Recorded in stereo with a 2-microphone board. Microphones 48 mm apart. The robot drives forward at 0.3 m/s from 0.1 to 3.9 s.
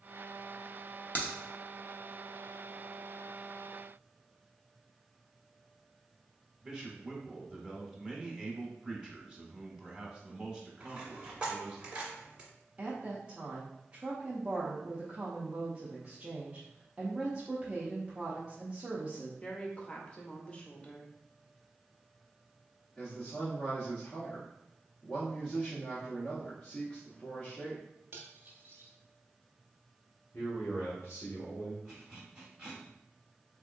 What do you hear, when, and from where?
1.1 s a crack: 30° left (ahead or behind), 0.7 m
6.6 s a man speaking: 20° right (ahead or behind), 0.8 m
10.8 s a dropped coin: 25° right (ahead or behind), 1.4 m
12.8 s a woman speaking: 25° right (ahead or behind), 0.6 m
19.4 s a woman speaking: 25° left (ahead or behind), 0.7 m
23.0 s a man speaking: 15° left (ahead or behind), 0.9 m
28.1 s cutlery clinking: 50° right (ahead or behind), 1.1 m
30.3 s a man speaking: 55° left (ahead or behind), 1.8 m
31.9 s a zipper: 15° right (ahead or behind), 1.6 m